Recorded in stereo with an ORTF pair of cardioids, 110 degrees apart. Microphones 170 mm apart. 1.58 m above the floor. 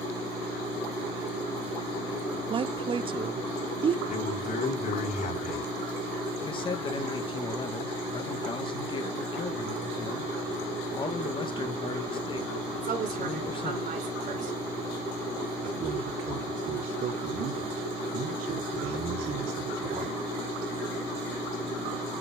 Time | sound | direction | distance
2.5 | a woman speaking | 30° right | 0.7 m
4.1 | a man speaking | 50° left | 5 m
6.4 | a man speaking | 30° left | 1.9 m
12.7 | a woman speaking | 55° right | 5 m
15.6 | a man speaking | 60° right | 4 m